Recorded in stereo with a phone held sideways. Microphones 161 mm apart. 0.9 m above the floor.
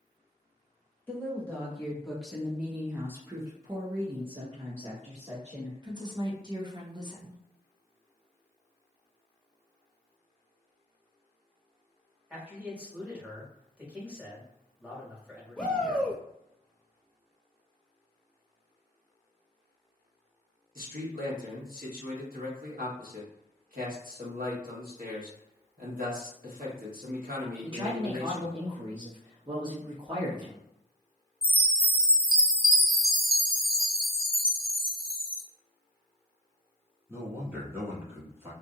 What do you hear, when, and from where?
1.1 s a woman speaking: 10° left (ahead or behind), 1.4 m; by 5.7 s 40° right (ahead or behind), 1.4 m
5.8 s a woman speaking: 30° right (ahead or behind), 0.7 m
12.3 s a man speaking: 5° right (ahead or behind), 1.5 m
15.6 s a shout: 5° left (ahead or behind), 0.7 m
20.8 s a man speaking: 65° right (ahead or behind), 1.3 m
27.6 s a man speaking: 30° right (ahead or behind), 1.0 m
31.4 s a chime: 70° right (ahead or behind), 0.5 m
37.1 s a man speaking: 15° right (ahead or behind), 1.4 m